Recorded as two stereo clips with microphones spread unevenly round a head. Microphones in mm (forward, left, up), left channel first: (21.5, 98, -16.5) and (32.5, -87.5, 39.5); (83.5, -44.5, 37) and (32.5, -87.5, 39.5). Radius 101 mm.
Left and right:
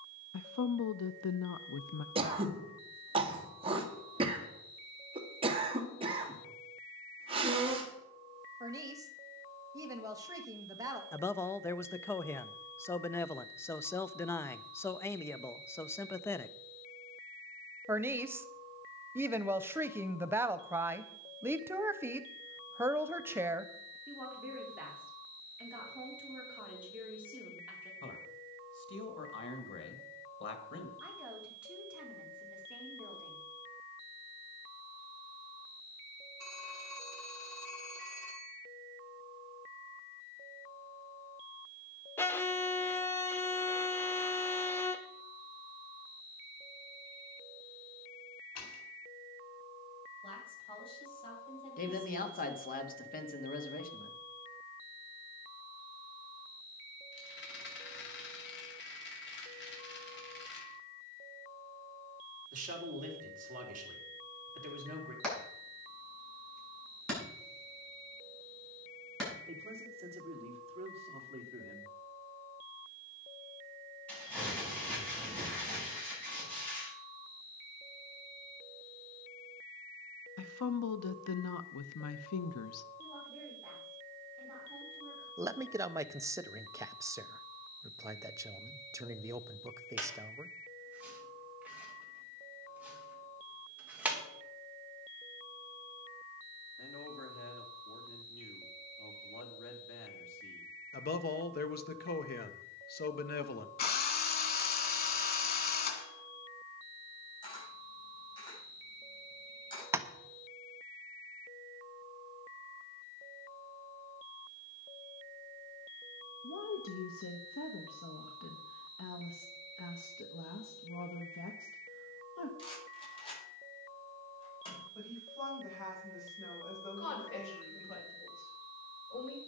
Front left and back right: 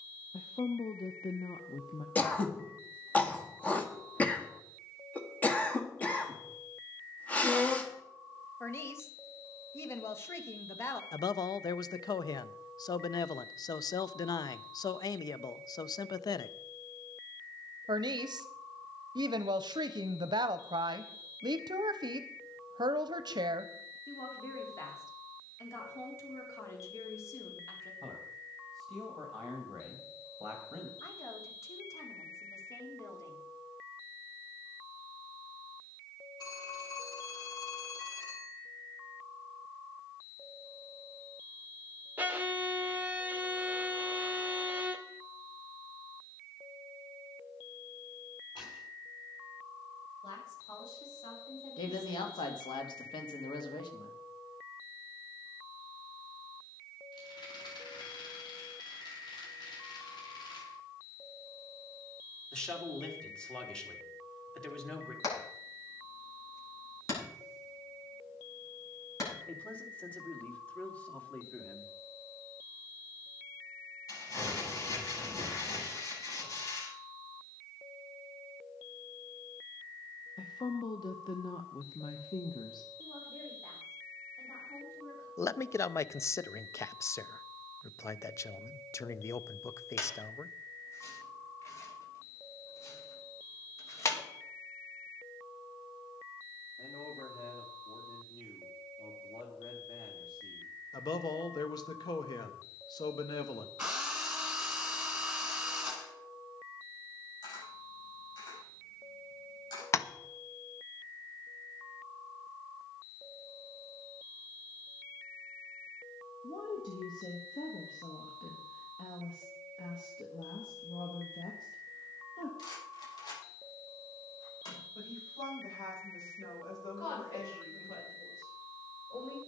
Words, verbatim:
I fumbled at the knot with my... Bernice, even while shrieking the battle... Above all, there was the Kohen, so benevolent, so self-denying, so amiable, so sympathetic. Bernice, even while shrieking the battle cry, leaped to her feet, hurdled her chair... We walked very fast, and got home to her cottage very soon after... Color, steel or iron gray, black rim. I go to two tenements in the same building. Wax polishes, softens, and... Gave them the outside slabs to fence in the reservation with. The shuttle lifted sluggishly, but there was no grip. A pleasant sense of relief thrilled softly through him. I fumbled at the knot with my fingers. He walked very fast and got home to her... Let me get out my considering cap, sir, replied that gentleman, turning the open book face downward. And overhead a portent new, a blood-red banner see. Above all, there was the Kohen, so benevolent. Why do you say feather so often? Alice asked at last, rather vexed. Oh. But he flung the hat in the snow as though he were angry. Only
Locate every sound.
0.3 s a woman speaking: 95° left, 0.5 m
2.1 s throat clearing: 30° right, 1.9 m
8.6 s a woman speaking: 10° right, 1.9 m
11.1 s a man speaking: 10° left, 0.6 m
17.9 s a woman speaking: 170° right, 0.6 m
24.1 s a woman speaking: 5° right, 4.5 m
28.0 s a man speaking: 125° left, 1.9 m
31.0 s a woman speaking: straight ahead, 4.5 m
36.4 s a phone ringing: 15° left, 9.5 m
42.2 s a violin: 155° left, 0.6 m
48.5 s a pop: 100° left, 3 m
50.2 s a woman speaking: 30° left, 7 m
51.8 s a man speaking: 50° left, 2 m
57.1 s a rattle: 65° left, 3.5 m
62.5 s a man speaking: 40° right, 3.5 m
65.2 s hammering: 5° left, 8.5 m
69.5 s a man speaking: 30° right, 3 m
74.1 s crumpling: 10° left, 9.5 m
80.4 s a woman speaking: 95° left, 0.8 m
83.0 s a woman speaking: 5° right, 6 m
85.4 s a man speaking: 10° right, 0.6 m
90.0 s a squeak: 5° right, 3 m
96.8 s a man speaking: 85° left, 3 m
100.9 s a man speaking: 65° left, 1.2 m
103.8 s a drill: 135° left, 2.0 m
107.4 s a camera shutter: 25° left, 7.5 m
109.9 s tapping: 5° right, 1.0 m
116.4 s a woman speaking: 75° left, 1.3 m
122.6 s a rattle: 30° left, 5.5 m
125.0 s a woman speaking: 20° left, 6 m
127.0 s a woman speaking: 70° left, 8 m